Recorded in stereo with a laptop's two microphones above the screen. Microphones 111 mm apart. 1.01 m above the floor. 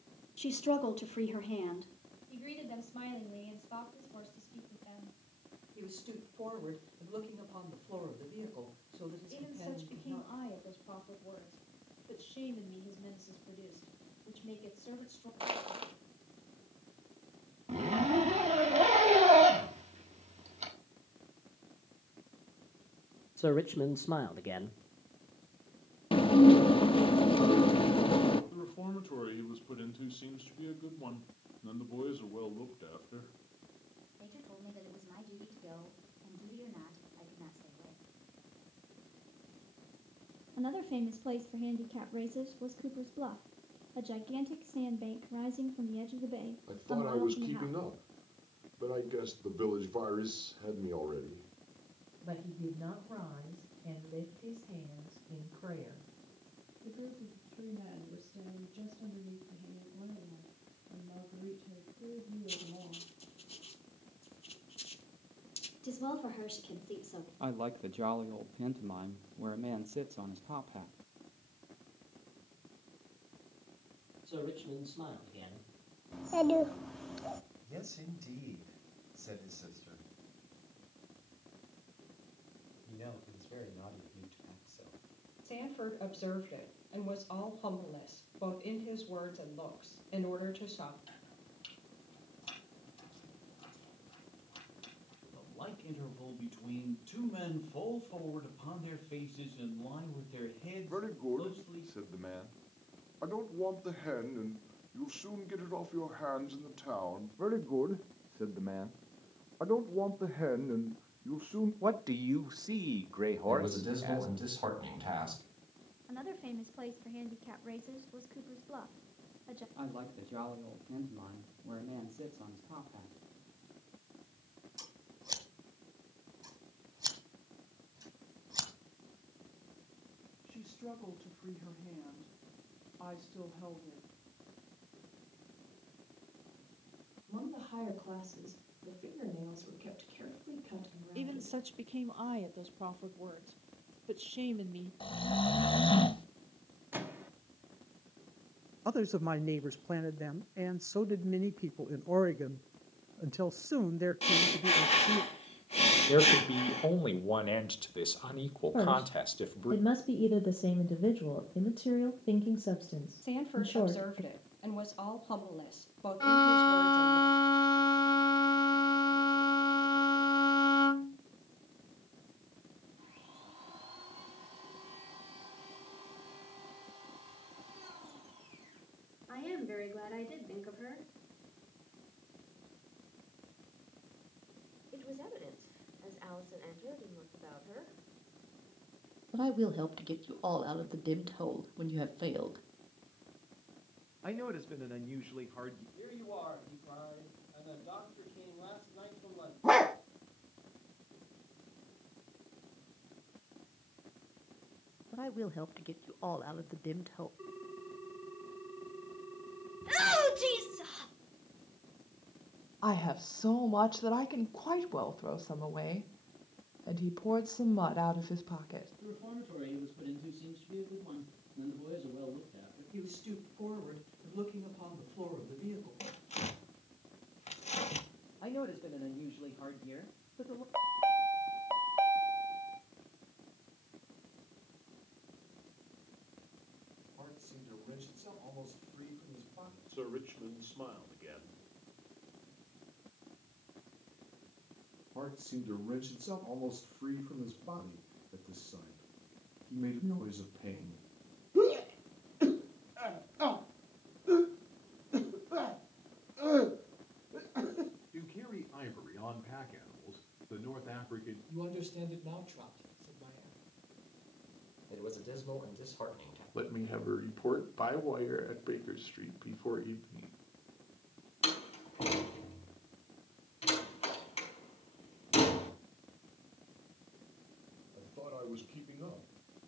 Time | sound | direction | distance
0.4 | a woman speaking | 80° left | 1.7 m
2.3 | a woman speaking | 80° left | 4.5 m
5.8 | a woman speaking | 55° right (ahead or behind) | 5 m
9.3 | a woman speaking | 80° left | 4.5 m
15.4 | crushing | 55° right (ahead or behind) | 1.4 m
17.7 | a zipper | 90° right | 1.5 m
23.4 | a man speaking | 25° left (ahead or behind) | 0.6 m
26.1 | dishes clattering | 50° left (ahead or behind) | 0.9 m
28.5 | a man speaking | 55° left (ahead or behind) | 1.6 m
34.2 | a woman speaking | 30° right (ahead or behind) | 2.5 m
40.6 | a woman speaking | 55° right (ahead or behind) | 1.2 m
46.7 | a man speaking | 45° right (ahead or behind) | 2.5 m
52.2 | a woman speaking | 40° right (ahead or behind) | 4 m
56.8 | a woman speaking | 80° right | 6.5 m
62.5 | writing | 65° left (ahead or behind) | 1.0 m
65.8 | a woman speaking | 60° left (ahead or behind) | 3.5 m
67.4 | a man speaking | 70° right (ahead or behind) | 0.8 m
74.2 | a man speaking | 50° right (ahead or behind) | 7.5 m
76.1 | a child speaking | centre (ahead or behind) | 0.7 m
77.7 | a man speaking | 25° right (ahead or behind) | 4.5 m
82.8 | a man speaking | 75° left (ahead or behind) | 5 m
85.5 | a woman speaking | 65° left (ahead or behind) | 4.5 m
91.1 | chopping | 55° left (ahead or behind) | 5.5 m
95.2 | a man speaking | 75° left (ahead or behind) | 4.5 m
100.9 | a man speaking | 5° right (ahead or behind) | 2.0 m
107.4 | a man speaking | 15° right (ahead or behind) | 0.9 m
111.8 | a man speaking | 35° right (ahead or behind) | 0.8 m
113.5 | a man speaking | 50° right (ahead or behind) | 7 m
116.1 | a woman speaking | 15° right (ahead or behind) | 1.0 m
119.8 | a man speaking | 60° right (ahead or behind) | 1.7 m
124.8 | scissors | 35° right (ahead or behind) | 2.0 m
130.4 | a woman speaking | 10° left (ahead or behind) | 1.6 m
137.3 | a woman speaking | 90° right | 7.5 m
141.2 | a woman speaking | 75° right (ahead or behind) | 0.9 m
145.0 | snoring | 50° left (ahead or behind) | 0.6 m
146.9 | a microwave | 20° right (ahead or behind) | 1.4 m
148.8 | a woman speaking | 25° right (ahead or behind) | 0.6 m
154.2 | breathing | 70° left (ahead or behind) | 1.5 m
156.1 | a man speaking | 50° left (ahead or behind) | 1.2 m
158.7 | a woman speaking | 55° left (ahead or behind) | 1.2 m
163.2 | a woman speaking | 55° left (ahead or behind) | 1.7 m
166.2 | a violin | 40° left (ahead or behind) | 0.6 m
173.0 | a blender | 75° right (ahead or behind) | 8 m
179.3 | a woman speaking | 10° left (ahead or behind) | 3 m
184.9 | a woman speaking | 20° right (ahead or behind) | 3.5 m
189.3 | a woman speaking | 45° right (ahead or behind) | 1.2 m
194.2 | a man speaking | 10° right (ahead or behind) | 0.7 m
196.0 | a man speaking | 75° left (ahead or behind) | 5.5 m
199.6 | a dog barking | 5° right (ahead or behind) | 0.6 m
205.1 | a woman speaking | 20° left (ahead or behind) | 0.7 m
207.4 | a ringtone | 25° right (ahead or behind) | 2.0 m
209.8 | a shout | 5° right (ahead or behind) | 0.9 m
212.8 | a woman speaking | 40° left (ahead or behind) | 1.1 m
219.0 | a man speaking | 75° right (ahead or behind) | 6.5 m
222.9 | a woman speaking | 85° right | 7.5 m
226.0 | tearing paper | 85° left | 1.0 m
228.4 | a man speaking | 50° left (ahead or behind) | 1.6 m
230.7 | a chime | 20° right (ahead or behind) | 0.6 m
237.2 | a man speaking | 85° right | 6.5 m
239.9 | a man speaking | 20° right (ahead or behind) | 4 m
245.2 | a man speaking | 55° right (ahead or behind) | 1.8 m
251.6 | a shout | 20° right (ahead or behind) | 1.6 m
258.1 | a man speaking | 20° left (ahead or behind) | 2.5 m
261.5 | a man speaking | 70° right (ahead or behind) | 4 m
264.9 | a man speaking | 65° left (ahead or behind) | 3.5 m
266.5 | a man speaking | 50° left (ahead or behind) | 2 m
271.4 | a door slam | 70° left (ahead or behind) | 5 m
277.9 | a man speaking | 75° right (ahead or behind) | 4 m